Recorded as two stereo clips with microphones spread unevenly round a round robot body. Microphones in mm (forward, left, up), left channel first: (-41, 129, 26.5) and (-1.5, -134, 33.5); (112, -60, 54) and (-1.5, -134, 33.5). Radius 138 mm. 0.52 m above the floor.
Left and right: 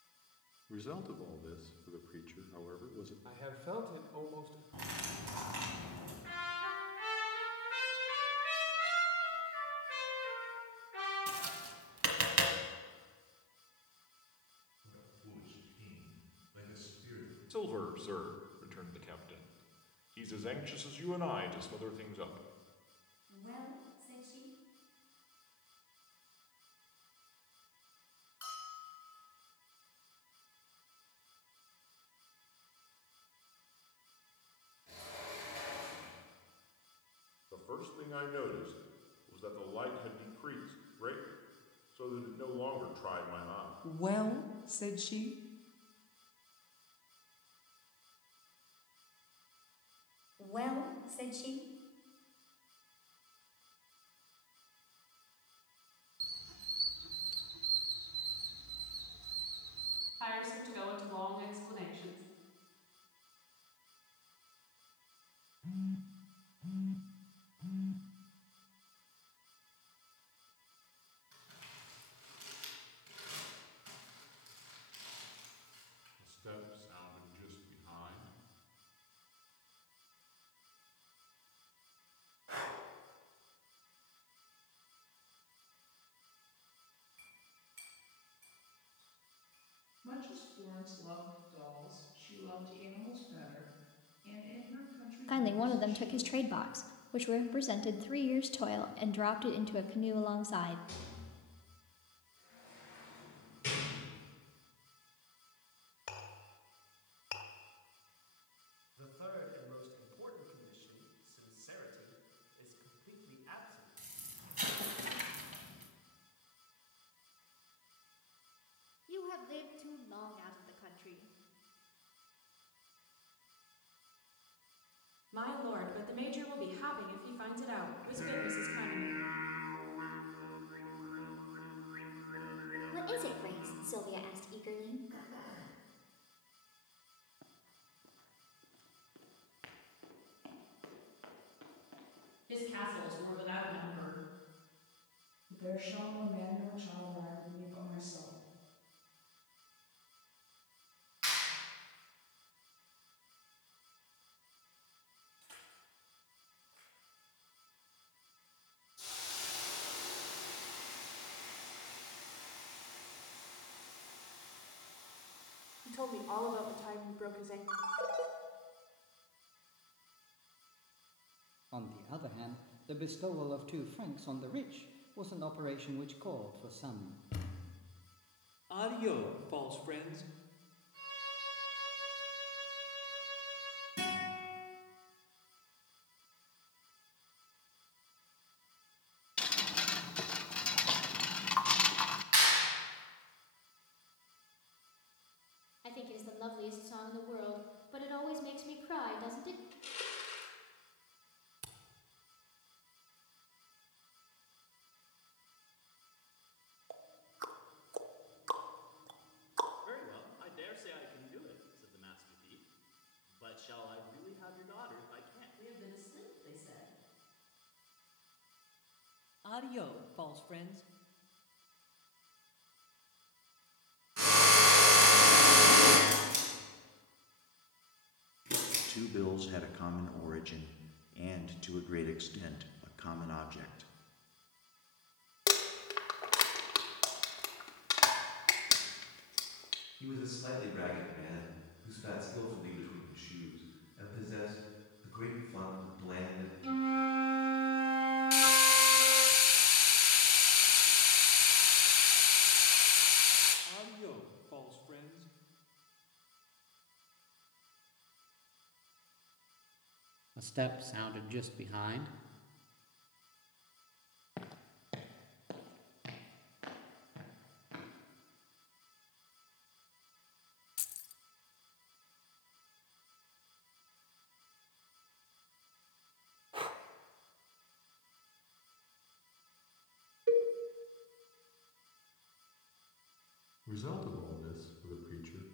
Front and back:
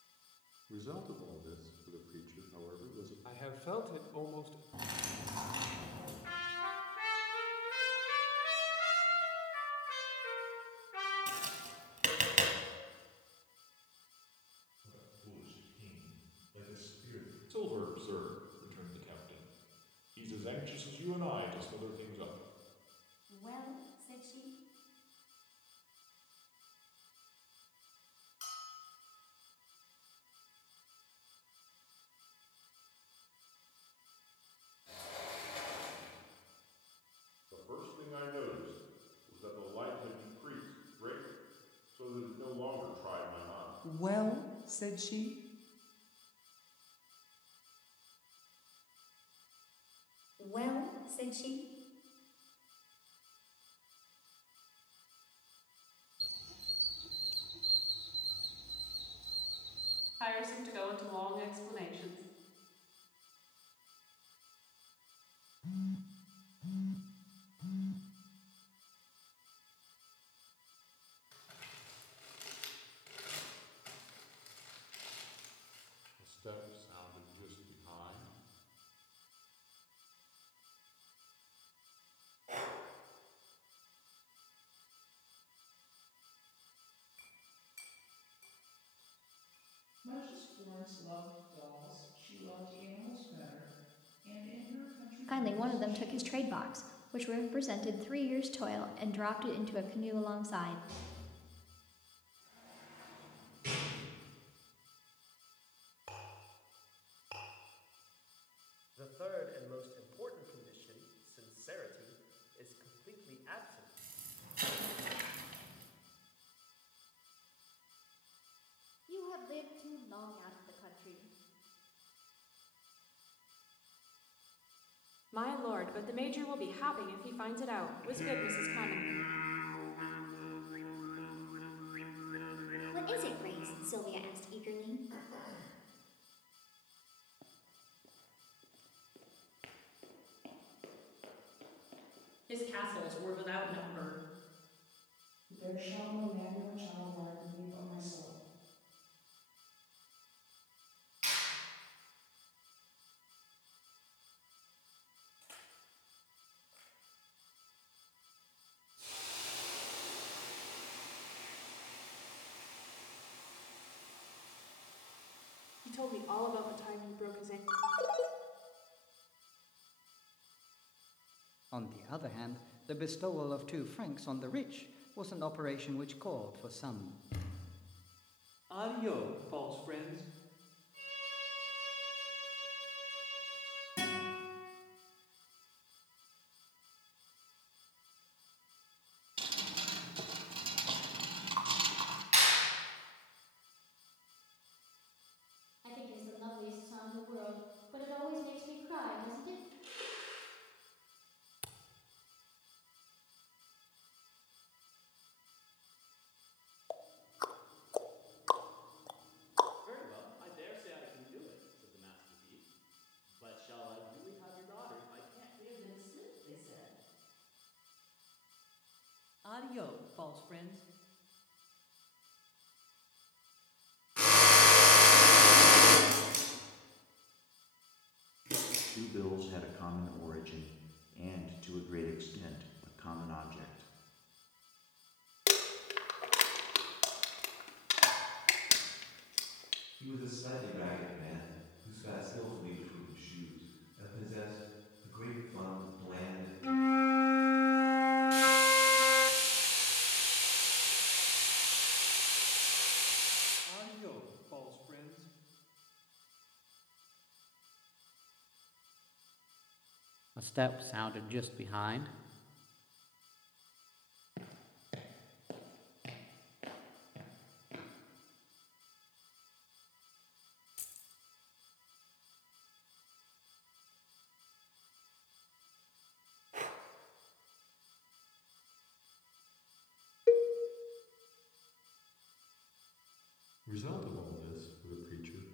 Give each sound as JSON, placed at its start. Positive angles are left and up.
{"t": 0.7, "sound": "a man speaking", "azimuth_deg": 180, "distance_m": 1.2}
{"t": 3.2, "sound": "a man speaking", "azimuth_deg": -10, "distance_m": 1.3}
{"t": 4.7, "sound": "cutlery clinking", "azimuth_deg": -90, "distance_m": 2.5}
{"t": 6.2, "sound": "a trumpet", "azimuth_deg": -30, "distance_m": 7.5}
{"t": 11.3, "sound": "tapping", "azimuth_deg": -120, "distance_m": 1.4}
{"t": 14.8, "sound": "a man speaking", "azimuth_deg": -120, "distance_m": 6.0}
{"t": 17.5, "sound": "a man speaking", "azimuth_deg": -170, "distance_m": 1.7}
{"t": 23.3, "sound": "a woman speaking", "azimuth_deg": -25, "distance_m": 4.5}
{"t": 28.4, "sound": "a bell", "azimuth_deg": 5, "distance_m": 4.0}
{"t": 34.9, "sound": "a sliding door", "azimuth_deg": -20, "distance_m": 4.5}
{"t": 37.5, "sound": "a man speaking", "azimuth_deg": 165, "distance_m": 2.0}
{"t": 43.8, "sound": "a woman speaking", "azimuth_deg": 65, "distance_m": 0.9}
{"t": 50.4, "sound": "a woman speaking", "azimuth_deg": 5, "distance_m": 2.5}
{"t": 56.2, "sound": "a squeak", "azimuth_deg": -115, "distance_m": 0.9}
{"t": 60.2, "sound": "a woman speaking", "azimuth_deg": -65, "distance_m": 4.5}
{"t": 65.6, "sound": "a phone buzzing", "azimuth_deg": -5, "distance_m": 0.5}
{"t": 71.3, "sound": "crumpling", "azimuth_deg": -45, "distance_m": 3.5}
{"t": 76.2, "sound": "a man speaking", "azimuth_deg": -105, "distance_m": 2.0}
{"t": 82.5, "sound": "breathing", "azimuth_deg": -125, "distance_m": 1.7}
{"t": 87.2, "sound": "a clink", "azimuth_deg": -80, "distance_m": 6.0}
{"t": 90.0, "sound": "a woman speaking", "azimuth_deg": -170, "distance_m": 7.5}
{"t": 95.3, "sound": "a woman speaking", "azimuth_deg": 140, "distance_m": 0.7}
{"t": 100.9, "sound": "a rattle", "azimuth_deg": 180, "distance_m": 7.0}
{"t": 106.1, "sound": "a clink", "azimuth_deg": 150, "distance_m": 1.6}
{"t": 109.0, "sound": "a man speaking", "azimuth_deg": -75, "distance_m": 2.0}
{"t": 114.0, "sound": "an explosion", "azimuth_deg": -145, "distance_m": 1.6}
{"t": 119.1, "sound": "a woman speaking", "azimuth_deg": 75, "distance_m": 1.2}
{"t": 125.3, "sound": "a woman speaking", "azimuth_deg": -50, "distance_m": 1.9}
{"t": 128.0, "sound": "singing", "azimuth_deg": -5, "distance_m": 1.1}
{"t": 132.9, "sound": "a woman speaking", "azimuth_deg": 25, "distance_m": 1.6}
{"t": 135.1, "sound": "throat clearing", "azimuth_deg": -30, "distance_m": 4.5}
{"t": 137.4, "sound": "running footsteps", "azimuth_deg": -125, "distance_m": 0.9}
{"t": 142.5, "sound": "a woman speaking", "azimuth_deg": -55, "distance_m": 7.0}
{"t": 145.5, "sound": "a woman speaking", "azimuth_deg": -125, "distance_m": 4.5}
{"t": 151.2, "sound": "a clap", "azimuth_deg": -120, "distance_m": 5.0}
{"t": 155.4, "sound": "crushing", "azimuth_deg": -70, "distance_m": 6.0}
{"t": 159.0, "sound": "a hiss", "azimuth_deg": -170, "distance_m": 6.5}
{"t": 165.8, "sound": "a woman speaking", "azimuth_deg": 15, "distance_m": 1.8}
{"t": 167.7, "sound": "a ringtone", "azimuth_deg": -25, "distance_m": 1.0}
{"t": 171.7, "sound": "a man speaking", "azimuth_deg": -70, "distance_m": 0.7}
{"t": 177.3, "sound": "a thud", "azimuth_deg": 40, "distance_m": 1.1}
{"t": 178.7, "sound": "a man speaking", "azimuth_deg": 140, "distance_m": 1.5}
{"t": 180.9, "sound": "a violin", "azimuth_deg": -115, "distance_m": 1.8}
{"t": 184.0, "sound": "a guitar", "azimuth_deg": -40, "distance_m": 6.0}
{"t": 189.4, "sound": "dripping", "azimuth_deg": 180, "distance_m": 0.5}
{"t": 192.3, "sound": "a clap", "azimuth_deg": -115, "distance_m": 3.5}
{"t": 195.8, "sound": "a woman speaking", "azimuth_deg": 165, "distance_m": 1.9}
{"t": 199.7, "sound": "crushing", "azimuth_deg": 160, "distance_m": 2.0}
{"t": 201.6, "sound": "a camera shutter", "azimuth_deg": -75, "distance_m": 0.9}
{"t": 206.9, "sound": "ticking", "azimuth_deg": -35, "distance_m": 0.5}
{"t": 209.8, "sound": "a man speaking", "azimuth_deg": 135, "distance_m": 1.6}
{"t": 215.6, "sound": "a woman speaking", "azimuth_deg": 180, "distance_m": 7.0}
{"t": 219.4, "sound": "a man speaking", "azimuth_deg": 135, "distance_m": 0.8}
{"t": 224.2, "sound": "a drill", "azimuth_deg": -50, "distance_m": 3.5}
{"t": 226.1, "sound": "a camera shutter", "azimuth_deg": -140, "distance_m": 4.0}
{"t": 228.9, "sound": "a man speaking", "azimuth_deg": 110, "distance_m": 0.9}
{"t": 235.5, "sound": "crumpling", "azimuth_deg": 30, "distance_m": 1.0}
{"t": 240.0, "sound": "a man speaking", "azimuth_deg": 175, "distance_m": 7.0}
{"t": 246.6, "sound": "a flute", "azimuth_deg": -35, "distance_m": 0.7}
{"t": 248.3, "sound": "frying", "azimuth_deg": 155, "distance_m": 2.5}
{"t": 253.7, "sound": "a man speaking", "azimuth_deg": 70, "distance_m": 1.3}
{"t": 260.4, "sound": "a man speaking", "azimuth_deg": -100, "distance_m": 0.7}
{"t": 264.4, "sound": "footsteps", "azimuth_deg": -175, "distance_m": 0.9}
{"t": 270.8, "sound": "keys jangling", "azimuth_deg": 75, "distance_m": 0.6}
{"t": 276.5, "sound": "breathing", "azimuth_deg": -155, "distance_m": 0.7}
{"t": 280.3, "sound": "a cowbell", "azimuth_deg": -40, "distance_m": 1.3}
{"t": 283.7, "sound": "a man speaking", "azimuth_deg": 25, "distance_m": 2.0}